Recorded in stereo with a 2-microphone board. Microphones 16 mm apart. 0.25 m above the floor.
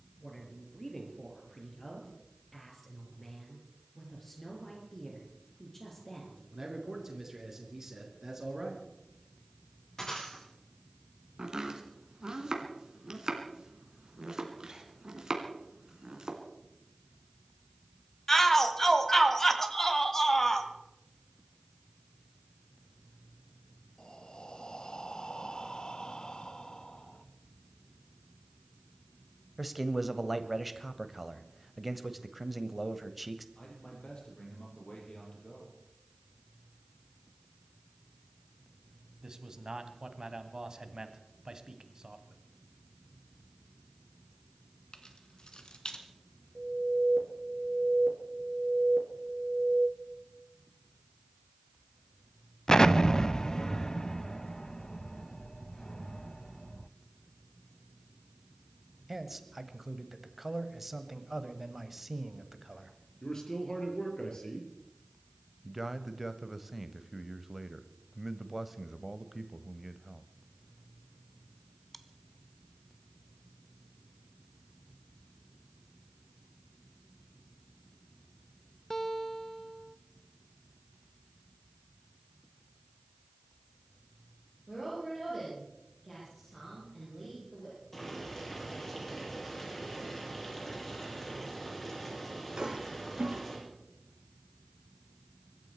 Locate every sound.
0.2 s a woman speaking: 20° left (ahead or behind), 5 m
6.5 s a man speaking: 25° right (ahead or behind), 4.5 m
10.0 s breaking glass: 35° left (ahead or behind), 9 m
11.4 s chopping: 45° right (ahead or behind), 2.5 m
18.3 s a shout: 25° left (ahead or behind), 1.6 m
24.0 s breathing: 60° left (ahead or behind), 0.9 m
29.6 s a man speaking: centre (ahead or behind), 1.0 m
33.5 s a man speaking: 75° left (ahead or behind), 6.5 m
39.2 s a man speaking: 45° right (ahead or behind), 1.6 m
44.9 s keys jangling: 65° left (ahead or behind), 1.7 m
46.5 s an alarm: 75° right (ahead or behind), 3 m
52.7 s an explosion: 45° left (ahead or behind), 0.6 m
59.1 s a man speaking: 10° right (ahead or behind), 1.3 m
63.2 s a man speaking: 45° left (ahead or behind), 4 m
65.6 s a man speaking: 5° right (ahead or behind), 1.0 m
71.9 s chewing: 15° left (ahead or behind), 0.9 m
78.9 s a guitar: 25° left (ahead or behind), 0.6 m
84.7 s a woman speaking: 25° left (ahead or behind), 8 m
87.9 s boiling: 25° left (ahead or behind), 7.5 m
92.6 s a toilet flushing: 65° right (ahead or behind), 2.5 m